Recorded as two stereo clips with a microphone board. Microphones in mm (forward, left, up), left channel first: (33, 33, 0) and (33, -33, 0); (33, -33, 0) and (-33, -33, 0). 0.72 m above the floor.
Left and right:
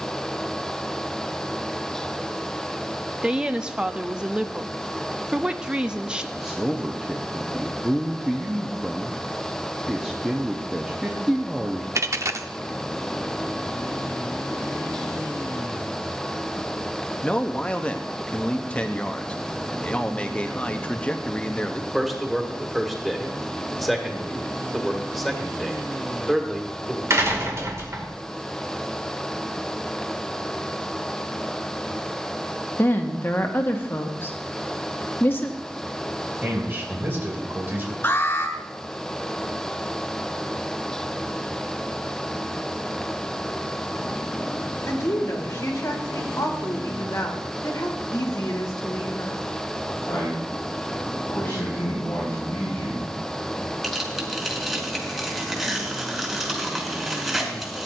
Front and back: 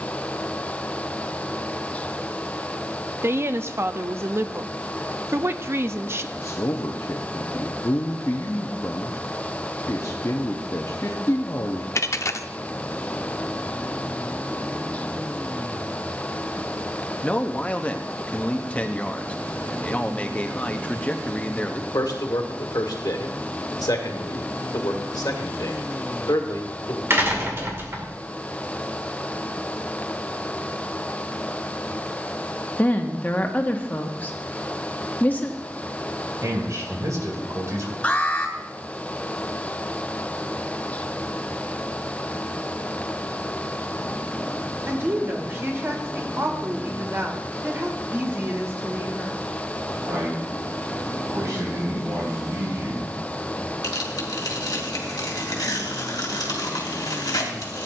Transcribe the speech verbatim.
Diana's father was a liberal. For which reason she... Silvertip, whom do you love? His skin would fetch fifty dollars. No wild animal can leap ten yards, and they all make a high trajectory in their leap. First, the work of the first day. Second, the work of the second day. Thirdly, the work Then there are other folks. Missus Hamish on his difficulties with... And do you know, she attracts me awfully even now. And how easy it is to leave her. I fortunately want to leave you.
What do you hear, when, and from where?
3.2 s a woman speaking: 160° right, 0.6 m
6.4 s a man speaking: 10° right, 0.8 m
11.9 s a dropped coin: 45° right, 0.5 m
17.2 s a man speaking: 45° left, 0.7 m
21.9 s a man speaking: straight ahead, 1.9 m
27.1 s a door slam: 130° right, 2 m
32.8 s a woman speaking: 55° left, 1.2 m
36.4 s a man speaking: 145° right, 2.5 m
38.0 s an alarm: 60° left, 2 m
44.9 s a woman speaking: 130° left, 2 m
50.1 s a man speaking: 150° left, 4 m
53.8 s tearing paper: 5° right, 2 m